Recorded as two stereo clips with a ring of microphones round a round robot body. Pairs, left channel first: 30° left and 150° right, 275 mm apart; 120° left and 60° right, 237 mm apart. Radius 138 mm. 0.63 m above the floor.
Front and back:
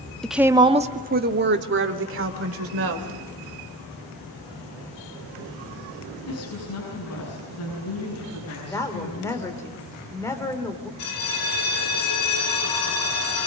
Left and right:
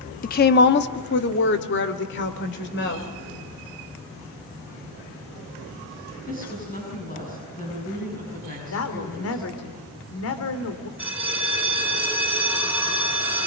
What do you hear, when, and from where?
0.2 s a woman speaking: 115° left, 0.7 m; by 3.1 s 170° left, 2.5 m
6.3 s a woman speaking: 65° left, 6 m
8.7 s a woman speaking: 110° left, 2.5 m
11.0 s a bell: 25° left, 5 m